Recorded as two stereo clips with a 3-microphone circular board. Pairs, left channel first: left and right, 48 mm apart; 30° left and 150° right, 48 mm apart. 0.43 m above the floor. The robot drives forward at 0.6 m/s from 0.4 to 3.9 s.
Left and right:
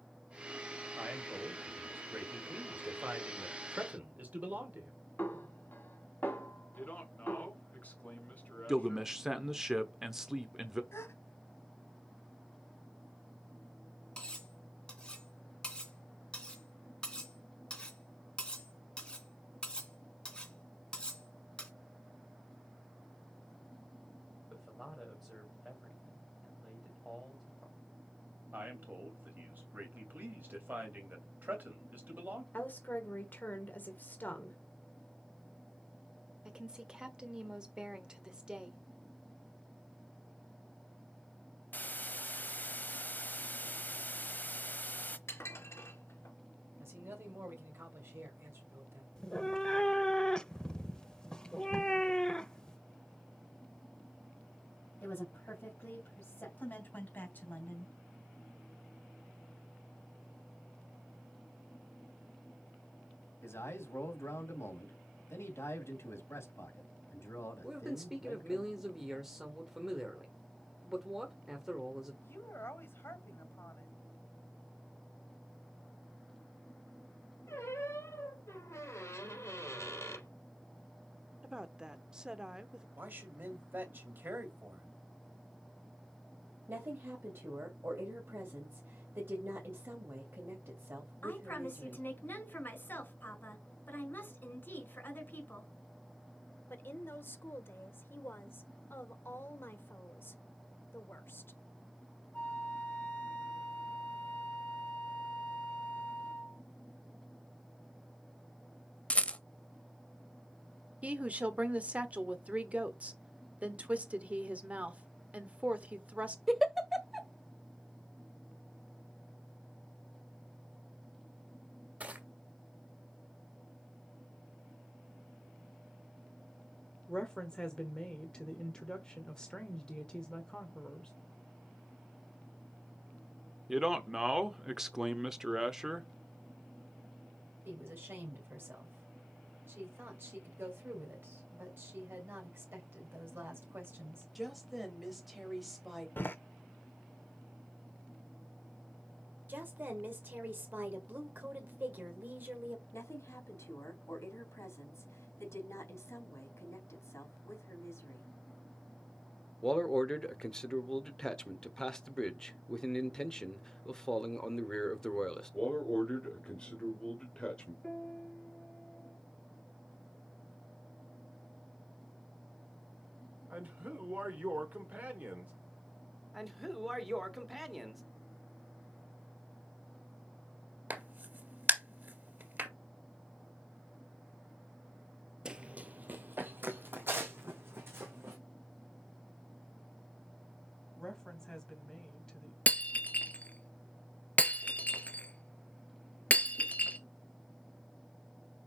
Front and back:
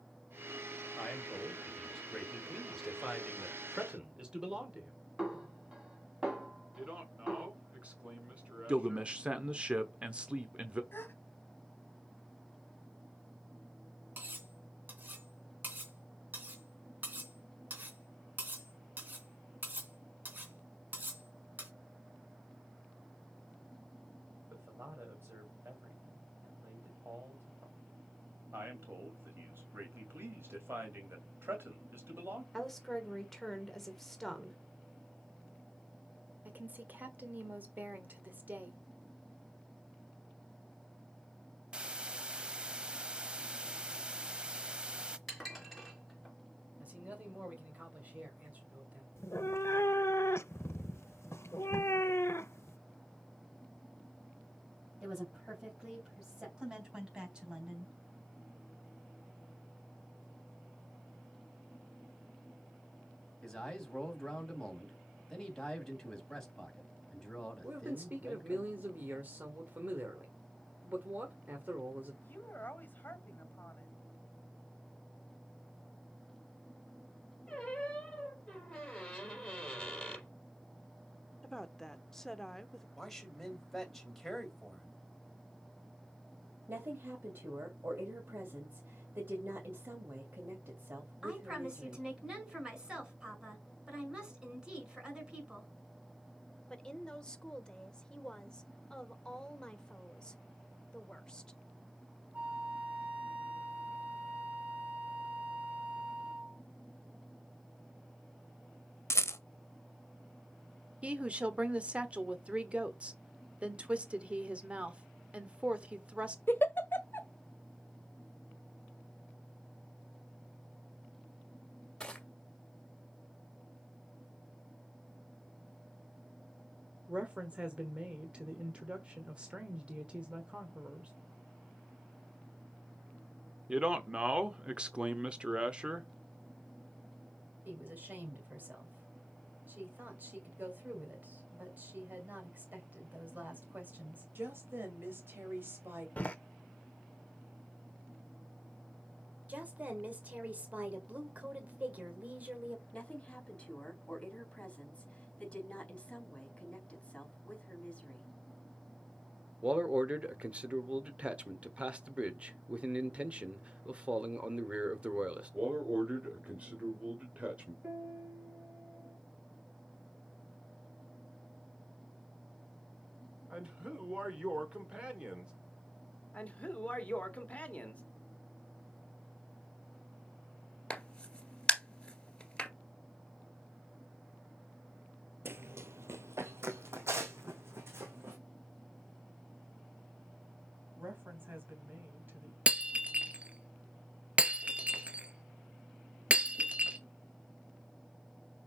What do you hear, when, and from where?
1.0 s a man speaking: 30° right, 2.5 m; by 4.9 s 95° right, 1.7 m
5.2 s a snare drum: 135° left, 2.5 m
6.7 s a man speaking: 150° left, 3.5 m
8.7 s a man speaking: 150° right, 0.9 m
10.9 s a gasp: 70° left, 2.0 m
14.2 s cutlery clinking: 160° left, 2.5 m
24.5 s a man speaking: 175° left, 1.9 m
28.5 s a man speaking: 130° right, 2.5 m
32.5 s a woman speaking: 110° left, 1.5 m
36.5 s a woman speaking: 150° right, 1.4 m
41.7 s a hiss: 140° left, 0.7 m
45.3 s dishes clattering: 120° left, 4 m
46.8 s a man speaking: 100° right, 2.5 m
49.2 s a cat meowing: 20° left, 0.6 m
55.0 s a woman speaking: 135° left, 3.5 m
56.6 s a woman speaking: 140° left, 3.5 m
63.4 s a man speaking: 105° left, 2.5 m
67.6 s a man speaking: 165° right, 1.4 m
72.2 s a woman speaking: 75° left, 2 m
77.5 s a squeak: 105° left, 4 m
81.4 s a woman speaking: 40° right, 0.8 m
83.0 s a man speaking: 55° right, 2 m
86.7 s a woman speaking: 120° right, 2.5 m
91.2 s a woman speaking: 140° left, 5 m
96.7 s a woman speaking: 95° left, 1.1 m
102.3 s a flute: 150° left, 1.6 m
109.1 s a rattle: 35° left, 0.9 m
111.0 s a woman speaking: 115° right, 0.9 m
116.5 s a giggle: straight ahead, 1.3 m
122.0 s crushing: 45° right, 2 m
127.1 s a woman speaking: 160° left, 1.1 m
133.7 s a man speaking: 150° right, 0.7 m
137.7 s a woman speaking: 110° right, 2.5 m
144.3 s a woman speaking: 175° right, 2.5 m
146.2 s a door slam: 75° left, 0.8 m
149.5 s a woman speaking: 110° right, 1.9 m
152.9 s a woman speaking: 95° left, 4 m
159.6 s a man speaking: 165° left, 1.0 m
165.5 s a man speaking: 160° left, 1.4 m
167.8 s a piano: 165° left, 2 m
173.5 s a man speaking: 100° right, 1.5 m
176.3 s a man speaking: 5° right, 1.4 m
180.9 s a crack: 40° right, 1.9 m
185.4 s running footsteps: 160° right, 0.6 m; by 188.4 s 120° right, 2.5 m
191.0 s a woman speaking: 170° left, 2.5 m
192.7 s breaking glass: 150° left, 0.9 m